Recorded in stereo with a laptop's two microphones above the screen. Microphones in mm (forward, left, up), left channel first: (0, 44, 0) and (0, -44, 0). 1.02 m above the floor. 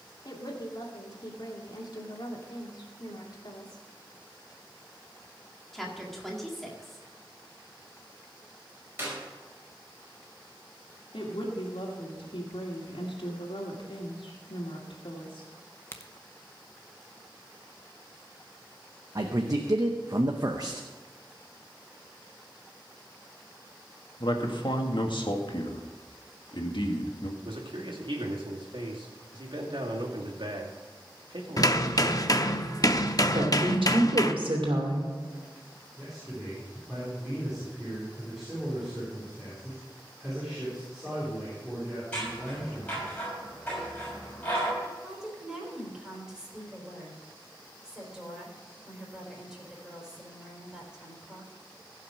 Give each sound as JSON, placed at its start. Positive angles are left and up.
{"t": 0.2, "sound": "a woman speaking", "side_deg": 50, "distance_m": 2.5}
{"t": 5.7, "sound": "a woman speaking", "side_deg": 5, "distance_m": 1.8}
{"t": 9.0, "sound": "a clap", "side_deg": -20, "distance_m": 5.0}
{"t": 11.1, "sound": "a woman speaking", "side_deg": 80, "distance_m": 2.5}
{"t": 15.9, "sound": "a crack", "side_deg": 30, "distance_m": 0.7}
{"t": 19.1, "sound": "a man speaking", "side_deg": -45, "distance_m": 0.7}
{"t": 24.2, "sound": "a man speaking", "side_deg": 65, "distance_m": 1.8}
{"t": 27.4, "sound": "a man speaking", "side_deg": -70, "distance_m": 2.5}
{"t": 31.6, "sound": "hammering", "side_deg": 45, "distance_m": 0.6}
{"t": 33.3, "sound": "a woman speaking", "side_deg": -85, "distance_m": 2.5}
{"t": 36.0, "sound": "a man speaking", "side_deg": 0, "distance_m": 3.5}
{"t": 42.1, "sound": "scissors", "side_deg": 15, "distance_m": 6.5}
{"t": 45.0, "sound": "a woman speaking", "side_deg": -10, "distance_m": 4.5}